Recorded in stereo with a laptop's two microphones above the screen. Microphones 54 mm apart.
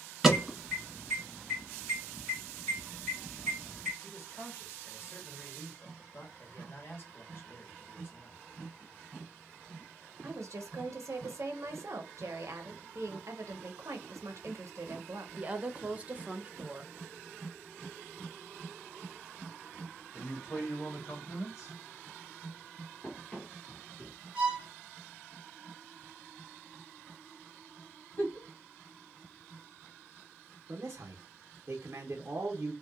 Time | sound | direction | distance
0.2 | an alarm | centre (ahead or behind) | 2.0 m
4.0 | a man speaking | 50° left (ahead or behind) | 1.0 m
10.2 | a woman speaking | 70° right (ahead or behind) | 0.6 m
15.4 | a woman speaking | 25° right (ahead or behind) | 0.7 m
20.1 | a man speaking | 60° left (ahead or behind) | 1.1 m
23.0 | running footsteps | 25° left (ahead or behind) | 1.6 m
24.4 | a violin | 20° right (ahead or behind) | 1.2 m
28.2 | a giggle | 45° left (ahead or behind) | 1.0 m
30.7 | a man speaking | 50° right (ahead or behind) | 0.6 m